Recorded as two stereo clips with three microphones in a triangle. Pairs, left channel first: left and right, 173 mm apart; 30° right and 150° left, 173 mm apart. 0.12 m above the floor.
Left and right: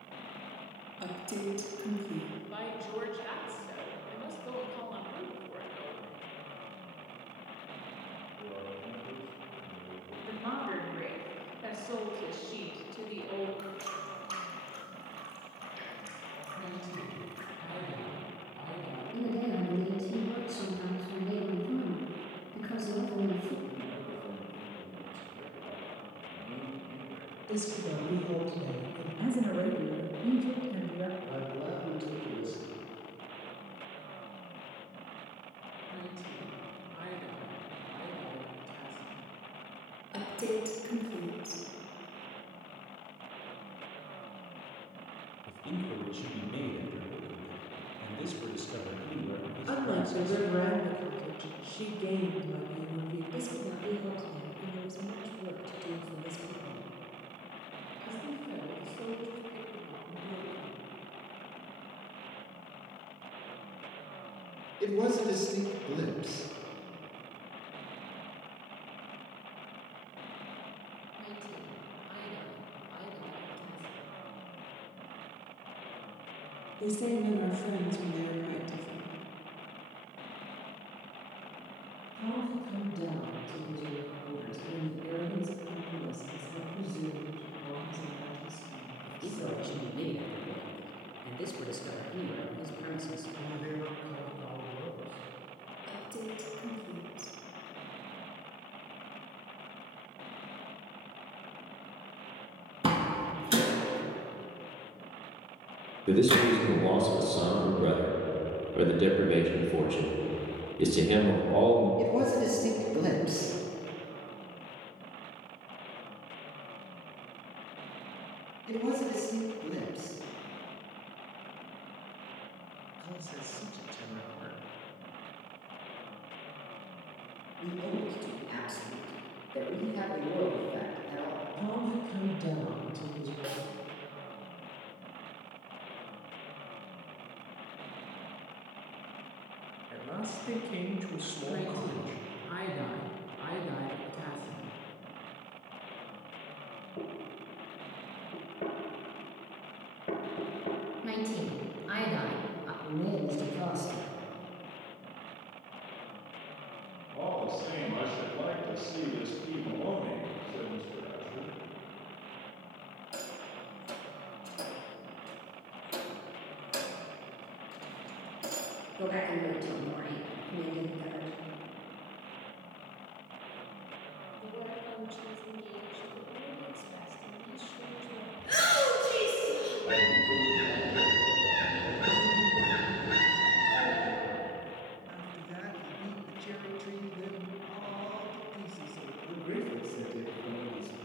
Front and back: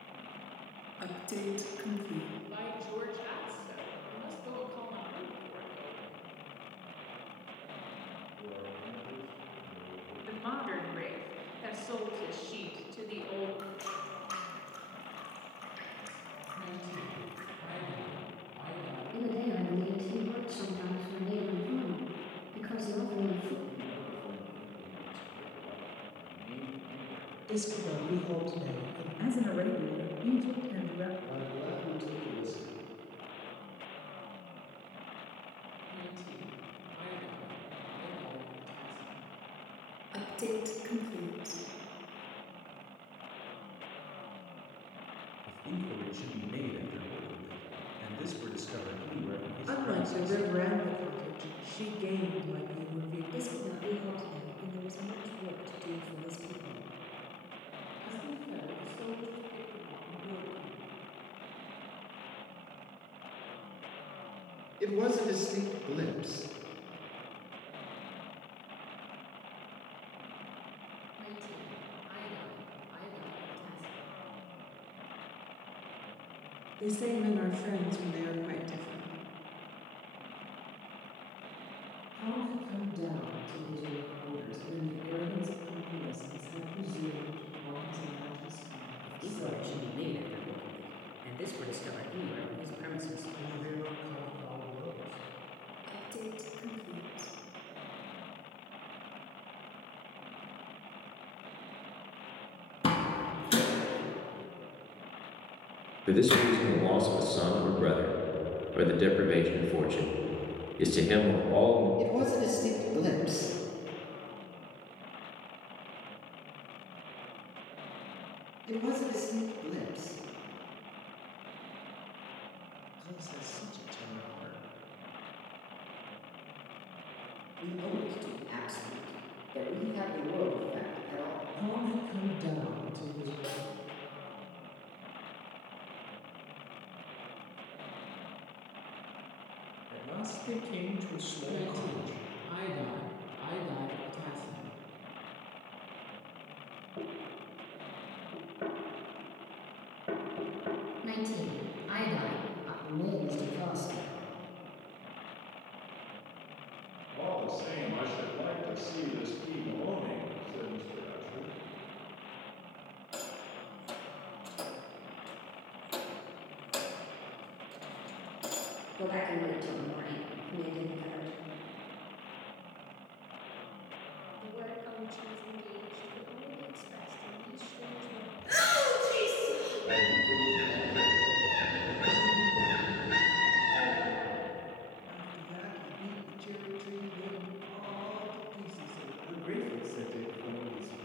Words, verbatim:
Update complete. By George, that's so. I must go and call on him before I go. The modern Rafe has sold his sheet to the old. In the day, I believed he worked sometimes for a neighboring farm because he often went foot. This could be hold today. As in Arabia, Egypt, and Iraq. I'm glad we took you listen. Update complete. If inquiry should be made after Oakland, and this were discovered anywhere in his Unlike the river and the cottage, she gained by being reviewed. This could not be hold today, and there was much work to do for this people. As they fell, the soldiers picked them up and broke them. It was a distinct glimpse. They say men are friends when they are quite different. How have you come down to these your quarters when the arrogance of populace has not presumed wrongs and righteous crimes? Inquiry should be made after looking, and this were discovered anywhere on his premises. And they were called all roads. Update complete. For this reason, the loss of a son or brother, or the deprivation of fortune, is to him of all. It was a distinct glimpse. It was a distinct glimpse. Alice has such a tender heart. We owe it to the absolute that we have a world effect at all. All have come down to his world. Thus they came to a small cottage. I died. I died at Catherine. Nineteen. I died. Remain, Mister Foster. All the same, I should like to see this P. Maloney, said Mister Usher. Go back and wait till morning. Commanding the guard. The word Ochi is engaged would only be expressed in these strange words. Oh, Jesus! After that, he beat the cherry tree, then all to pieces. So we're grateful, said it.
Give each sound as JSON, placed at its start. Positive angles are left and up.
{"t": 1.0, "sound": "a woman speaking", "azimuth_deg": -100, "distance_m": 1.2}
{"t": 2.5, "sound": "a woman speaking", "azimuth_deg": 180, "distance_m": 1.2}
{"t": 8.3, "sound": "a man speaking", "azimuth_deg": -35, "distance_m": 2.0}
{"t": 10.3, "sound": "a woman speaking", "azimuth_deg": -120, "distance_m": 1.3}
{"t": 13.6, "sound": "a running tap", "azimuth_deg": -140, "distance_m": 1.9}
{"t": 16.6, "sound": "a woman speaking", "azimuth_deg": -135, "distance_m": 2.5}
{"t": 19.1, "sound": "a woman speaking", "azimuth_deg": 45, "distance_m": 1.5}
{"t": 23.6, "sound": "a man speaking", "azimuth_deg": -60, "distance_m": 2.0}
{"t": 27.5, "sound": "a woman speaking", "azimuth_deg": -120, "distance_m": 2.0}
{"t": 29.2, "sound": "a woman speaking", "azimuth_deg": -80, "distance_m": 1.3}
{"t": 31.2, "sound": "a man speaking", "azimuth_deg": -30, "distance_m": 3.0}
{"t": 35.9, "sound": "a woman speaking", "azimuth_deg": -25, "distance_m": 1.9}
{"t": 40.1, "sound": "a woman speaking", "azimuth_deg": -125, "distance_m": 1.9}
{"t": 45.5, "sound": "a man speaking", "azimuth_deg": 95, "distance_m": 1.3}
{"t": 49.7, "sound": "a woman speaking", "azimuth_deg": 105, "distance_m": 1.1}
{"t": 53.3, "sound": "a woman speaking", "azimuth_deg": -140, "distance_m": 2.0}
{"t": 58.0, "sound": "a woman speaking", "azimuth_deg": -80, "distance_m": 2.5}
{"t": 64.8, "sound": "a man speaking", "azimuth_deg": -130, "distance_m": 1.3}
{"t": 71.2, "sound": "a woman speaking", "azimuth_deg": 100, "distance_m": 1.5}
{"t": 76.8, "sound": "a woman speaking", "azimuth_deg": 65, "distance_m": 1.4}
{"t": 82.2, "sound": "a woman speaking", "azimuth_deg": 30, "distance_m": 2.0}
{"t": 89.1, "sound": "a man speaking", "azimuth_deg": 85, "distance_m": 1.2}
{"t": 93.4, "sound": "a man speaking", "azimuth_deg": -160, "distance_m": 1.3}
{"t": 95.8, "sound": "a woman speaking", "azimuth_deg": -60, "distance_m": 1.8}
{"t": 102.8, "sound": "a door slam", "azimuth_deg": -60, "distance_m": 1.2}
{"t": 106.1, "sound": "a man speaking", "azimuth_deg": -115, "distance_m": 1.5}
{"t": 112.0, "sound": "a man speaking", "azimuth_deg": -70, "distance_m": 2.0}
{"t": 118.7, "sound": "a man speaking", "azimuth_deg": -140, "distance_m": 2.0}
{"t": 123.0, "sound": "a man speaking", "azimuth_deg": -25, "distance_m": 1.2}
{"t": 127.6, "sound": "a man speaking", "azimuth_deg": 30, "distance_m": 2.5}
{"t": 131.6, "sound": "a woman speaking", "azimuth_deg": 80, "distance_m": 1.8}
{"t": 133.4, "sound": "a snare drum", "azimuth_deg": -20, "distance_m": 1.4}
{"t": 139.9, "sound": "a man speaking", "azimuth_deg": -20, "distance_m": 1.3}
{"t": 141.5, "sound": "a woman speaking", "azimuth_deg": 160, "distance_m": 1.3}
{"t": 147.0, "sound": "knocking", "azimuth_deg": 100, "distance_m": 1.0}
{"t": 151.0, "sound": "a woman speaking", "azimuth_deg": -175, "distance_m": 1.4}
{"t": 152.8, "sound": "a man speaking", "azimuth_deg": -60, "distance_m": 1.9}
{"t": 157.1, "sound": "a man speaking", "azimuth_deg": -25, "distance_m": 2.5}
{"t": 163.1, "sound": "a rattle", "azimuth_deg": -120, "distance_m": 0.9}
{"t": 169.0, "sound": "a woman speaking", "azimuth_deg": -80, "distance_m": 2.0}
{"t": 174.4, "sound": "a woman speaking", "azimuth_deg": 95, "distance_m": 1.3}
{"t": 178.4, "sound": "a shout", "azimuth_deg": 35, "distance_m": 1.7}
{"t": 179.9, "sound": "a scream", "azimuth_deg": -65, "distance_m": 2.5}
{"t": 185.1, "sound": "a woman speaking", "azimuth_deg": 180, "distance_m": 1.2}
{"t": 189.2, "sound": "a man speaking", "azimuth_deg": 40, "distance_m": 2.5}